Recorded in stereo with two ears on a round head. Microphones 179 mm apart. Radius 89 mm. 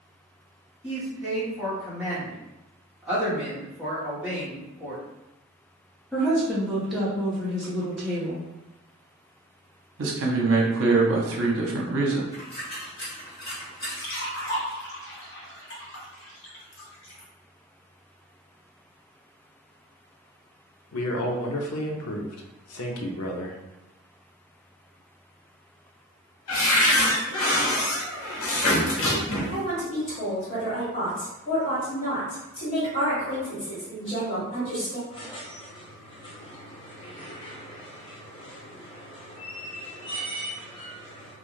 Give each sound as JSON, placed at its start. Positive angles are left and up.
{"t": 0.8, "sound": "a man speaking", "side_deg": -5, "distance_m": 1.0}
{"t": 6.1, "sound": "a woman speaking", "side_deg": 0, "distance_m": 0.9}
{"t": 10.0, "sound": "a man speaking", "side_deg": -70, "distance_m": 0.7}
{"t": 12.3, "sound": "a dropped coin", "side_deg": 30, "distance_m": 1.6}
{"t": 14.0, "sound": "a splash", "side_deg": 65, "distance_m": 1.3}
{"t": 20.9, "sound": "a man speaking", "side_deg": 85, "distance_m": 0.5}
{"t": 26.5, "sound": "a cupboard door", "side_deg": 80, "distance_m": 0.7}
{"t": 29.5, "sound": "a woman speaking", "side_deg": 35, "distance_m": 1.6}
{"t": 35.1, "sound": "a squeak", "side_deg": 30, "distance_m": 0.6}